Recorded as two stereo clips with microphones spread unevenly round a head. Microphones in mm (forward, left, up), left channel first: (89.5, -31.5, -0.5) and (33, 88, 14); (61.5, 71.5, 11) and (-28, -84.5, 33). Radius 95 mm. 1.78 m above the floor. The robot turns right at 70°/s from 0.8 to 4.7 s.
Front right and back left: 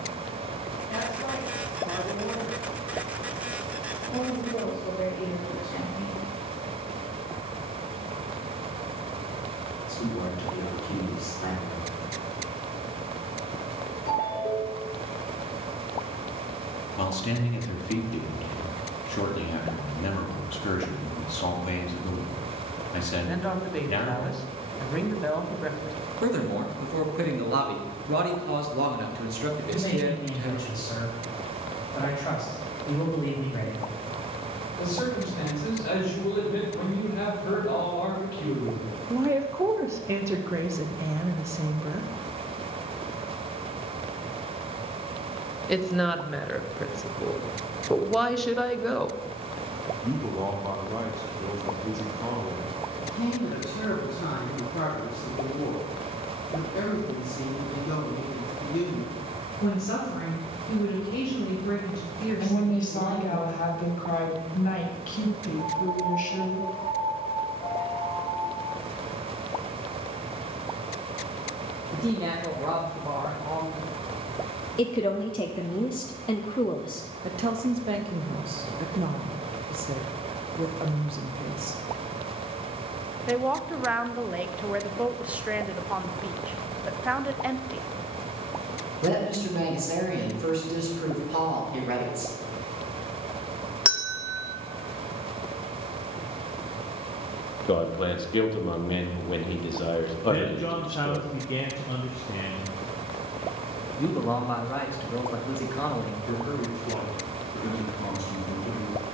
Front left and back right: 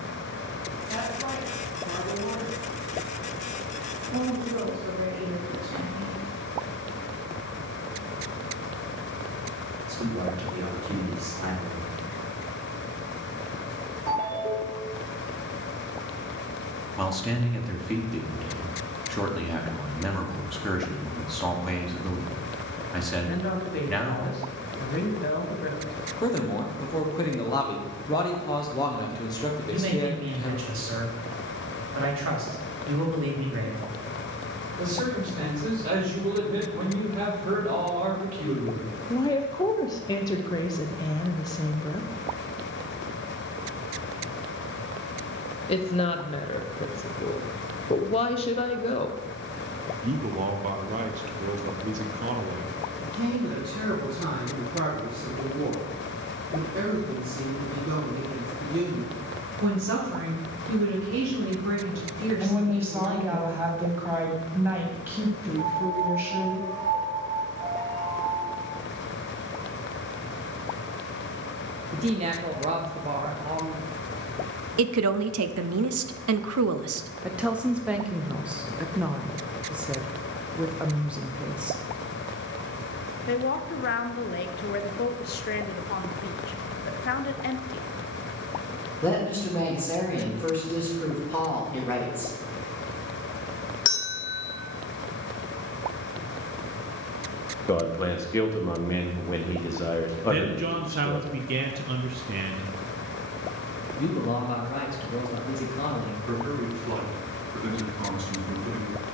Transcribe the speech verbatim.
Too large to be able to keep these silent. While standing at their feet the other day, shortly after my memorable excursion in the salt waves of the lake, I said, "And on the baby now, ring the bell for breakfast." Furthermore, before quitting the lobby, Roddy paused long enough to instruct the vestiaire. You may give me inventions, sir, but I trust you will believe me ready. The circumstances, as you will admit when you have heard all, are peculiar. Why, of course, answered Grace and Anne in the same breath. It's not a matter of principle, but why should I go? You belong by rights to those in pleasing Conway. It came at a terrible time in the progress of the war, when everything seemed to be going against the Union. When suffering, he would occasionally break into fierce. And when we saw Yellow have been cried, "Night, keep thee, for we were sure." The team admiral robbed the bar all. It could only take the meanest and cruelest. At Tellson's banking house at nine, he said, with amusing face. They walked around the lake to where the boat was stranded upon the beach, but found it empty. Let Mister Mangasarian first disprove Paul, he writes. God plants guilt among men when he desires. Then John South began to understand. You belong by rights to girls like Lizzie Connolly for her flow. Preventing promise to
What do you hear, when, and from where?
0.9 s a woman speaking: 25° right, 2.0 m; by 2.6 s 95° left, 2.0 m
4.1 s a woman speaking: 160° right, 1.3 m; by 6.2 s 120° right, 1.3 m
9.9 s a man speaking: 85° right, 4 m
14.1 s a ringtone: 105° right, 3.5 m
17.0 s a man speaking: 30° right, 1.2 m
23.3 s a woman speaking: 25° left, 1.5 m
26.2 s a man speaking: 130° left, 1.3 m
29.7 s a man speaking: 140° right, 1.9 m
34.8 s a man speaking: 75° right, 3.5 m
39.1 s a woman speaking: 120° left, 0.6 m
45.7 s a woman speaking: 35° left, 0.5 m
50.0 s a man speaking: 170° right, 0.8 m
53.0 s a man speaking: 90° right, 1.8 m
59.6 s a woman speaking: 105° right, 1.6 m
62.4 s a woman speaking: 45° right, 1.9 m
65.6 s a piano: 85° right, 3 m
71.9 s a woman speaking: 175° right, 0.7 m
74.8 s a woman speaking: 135° right, 0.6 m
77.2 s a woman speaking: 160° left, 0.6 m
83.3 s a woman speaking: 45° left, 0.5 m
89.0 s a woman speaking: 140° left, 1.8 m
93.8 s a bell: 35° left, 1.2 m
97.7 s a man speaking: 15° right, 1.0 m
100.3 s a man speaking: 140° right, 0.6 m
104.0 s a man speaking: 15° left, 1.0 m
106.3 s a man speaking: 100° right, 2.5 m